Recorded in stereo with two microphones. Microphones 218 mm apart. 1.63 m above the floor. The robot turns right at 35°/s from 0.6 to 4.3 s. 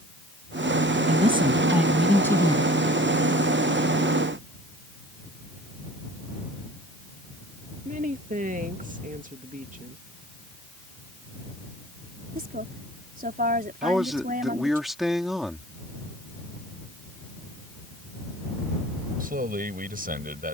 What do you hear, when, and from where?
1.1 s a woman speaking: 30° right; by 2.7 s 25° left
7.8 s a woman speaking: 40° right (ahead or behind)
12.3 s a woman speaking: 40° right (ahead or behind)
13.8 s a man speaking: centre (ahead or behind)
19.2 s a man speaking: 40° right (ahead or behind)